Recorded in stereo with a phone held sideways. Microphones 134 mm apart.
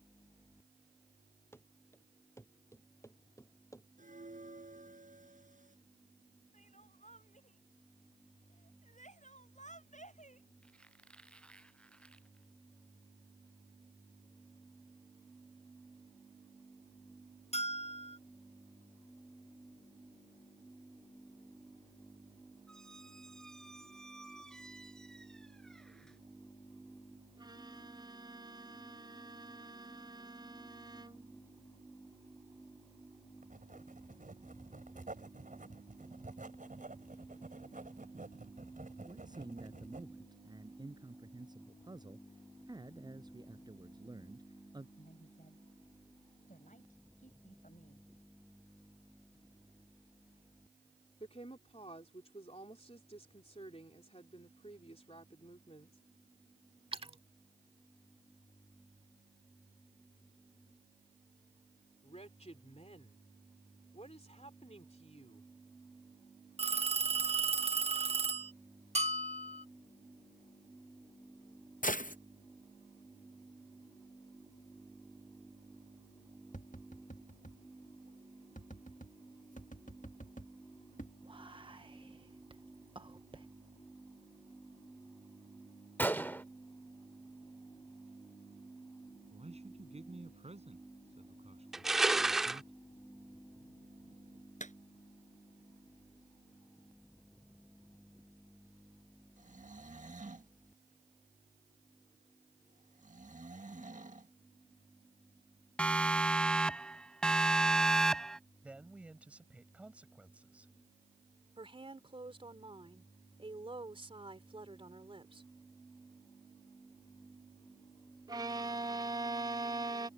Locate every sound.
1.5 s running footsteps: 20° left (ahead or behind); by 3.9 s 25° left (ahead or behind)
4.0 s a bell: 75° right (ahead or behind)
6.5 s crying: 65° left (ahead or behind)
10.6 s a squeak: 10° left (ahead or behind)
17.5 s a bell: 55° left (ahead or behind)
22.7 s a squeak: 5° left (ahead or behind)
27.4 s a violin: 30° right (ahead or behind)
33.4 s writing: 85° right
39.0 s a man speaking: 30° right (ahead or behind)
45.0 s a woman speaking: 75° left (ahead or behind)
51.2 s a woman speaking: 50° left (ahead or behind)
56.9 s a splash: 45° right (ahead or behind)
62.0 s a man speaking: 55° left (ahead or behind)
66.6 s a phone ringing: 50° right (ahead or behind)
69.0 s a bell: 55° right (ahead or behind)
71.8 s a gunshot: 80° left
76.5 s tapping: 70° left (ahead or behind)
81.2 s whispering: 40° right (ahead or behind)
86.0 s a gunshot: 15° left (ahead or behind)
89.3 s a man speaking: 50° right (ahead or behind)
91.7 s crushing: 5° right (ahead or behind)
94.6 s a clap: 70° left (ahead or behind)
99.4 s snoring: 70° right (ahead or behind)
105.8 s a siren: 10° left (ahead or behind); by 108.4 s 5° left (ahead or behind)
108.6 s a man speaking: 10° right (ahead or behind)
111.6 s a woman speaking: 40° right (ahead or behind)
118.3 s a violin: 30° right (ahead or behind)